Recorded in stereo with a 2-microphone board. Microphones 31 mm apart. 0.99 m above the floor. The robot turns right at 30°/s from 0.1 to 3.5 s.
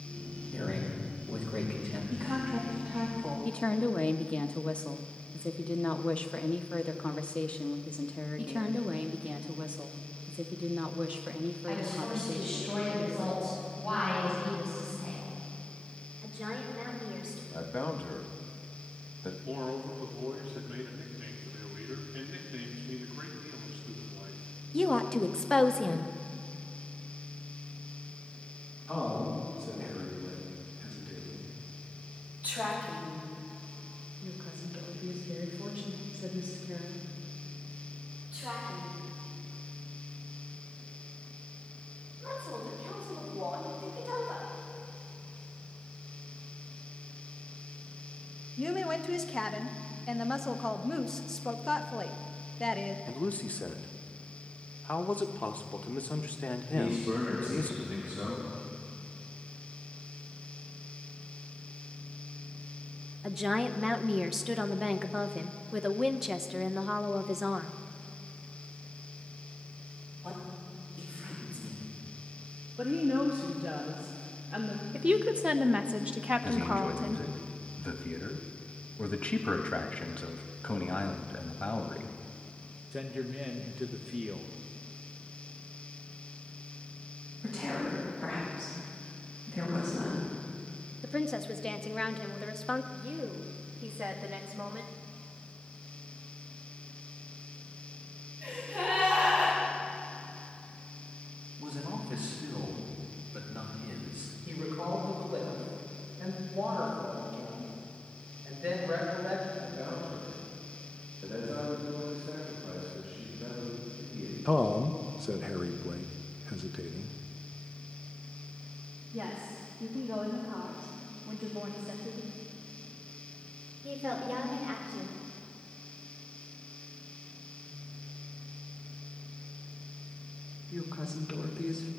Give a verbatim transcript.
hearing with great contempt. He contracted typhoid. He turned away and began to whistle, as if he did not wish for any further conversation with his interrogator. He turned away and began to whistle, as if he did not wish for any further conversation. I was forced to destroy the results. Why is needless to say. A giant mountaineer. I found her. That moreover, the boys had made a nickname for their leader, and nicknames mean a great deal in student life. You ought to expose him. Oh, said Harry, hesitating. Tracking. Your cousin Dorothy is very fortunate, said Missus Carroll. Tracking. Let's hold a council of war and think it over. Newman went to his cabin, and the mussel called Moose spoke thoughtfully. That is... And Lucy said, how was it possible to misunderstand him? These Bernard seems to think so. A giant mountaineer stood on the bank above him, with a Winchester in the hollow of his arm. What? It frightens me. But he knows he does. And the... If you could send a message to Captain Carlton... The theater? Or the cheaper attractions of Coney Island and the Bowery? Send your men into the field. For terror, perhaps. There was none. The princess was dancing round him with a response. You, he said the next moment. Was an office still, but not his. He recalled the cliff and waterfall, and then recollected the mountain. And as I was going to sacrifice her, she fell idiot. Tom, said Harry Blake, hesitating. Yes, you can go in the cars. Winterbourne accepted him. He felt young and active. Your cousin Dorothy is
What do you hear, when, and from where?
0.5 s a man speaking: 155° left, 4.5 m; by 2.0 s 160° right, 4.5 m
2.1 s a woman speaking: 105° right, 1.9 m; by 3.4 s 65° right, 1.9 m
3.5 s a woman speaking: 45° left (ahead or behind), 0.8 m
8.4 s a woman speaking: 40° right (ahead or behind), 1.0 m
11.7 s a woman speaking: centre (ahead or behind), 6.5 m
16.2 s a woman speaking: 40° right (ahead or behind), 4 m
17.5 s a man speaking: 60° left (ahead or behind), 1.1 m
19.4 s a man speaking: 45° right (ahead or behind), 2.5 m
24.7 s a woman speaking: 20° left (ahead or behind), 0.7 m
28.9 s a man speaking: 10° right (ahead or behind), 6.5 m
32.4 s a woman speaking: 80° right, 5.5 m
34.2 s a woman speaking: 50° right (ahead or behind), 3 m
38.3 s a woman speaking: 55° right (ahead or behind), 3.5 m
42.2 s a woman speaking: 55° right (ahead or behind), 6 m
48.6 s a woman speaking: 15° left (ahead or behind), 0.8 m
53.0 s a man speaking: 60° left (ahead or behind), 0.8 m
56.7 s a man speaking: 75° right (ahead or behind), 2.5 m
63.2 s a woman speaking: 10° right (ahead or behind), 0.7 m
70.2 s a man speaking: 55° right (ahead or behind), 6.5 m
72.8 s a woman speaking: 55° right (ahead or behind), 1.3 m
74.9 s a woman speaking: 40° right (ahead or behind), 0.7 m
76.4 s a man speaking: 45° left (ahead or behind), 1.0 m
82.9 s a man speaking: 15° right (ahead or behind), 0.8 m
87.4 s a woman speaking: 20° right (ahead or behind), 5 m
91.0 s a woman speaking: 20° left (ahead or behind), 0.7 m
92.9 s a woman speaking: 55° right (ahead or behind), 1.4 m
98.4 s a gasp: 50° right (ahead or behind), 6.5 m
101.6 s a man speaking: 45° right (ahead or behind), 4 m
104.5 s a woman speaking: 85° right, 4.5 m
109.6 s a man speaking: 25° right (ahead or behind), 4.5 m
114.5 s a man speaking: 5° right (ahead or behind), 0.6 m
119.1 s a woman speaking: 70° right (ahead or behind), 1.7 m
123.8 s a woman speaking: 70° right (ahead or behind), 3 m
130.7 s a woman speaking: 20° left (ahead or behind), 2 m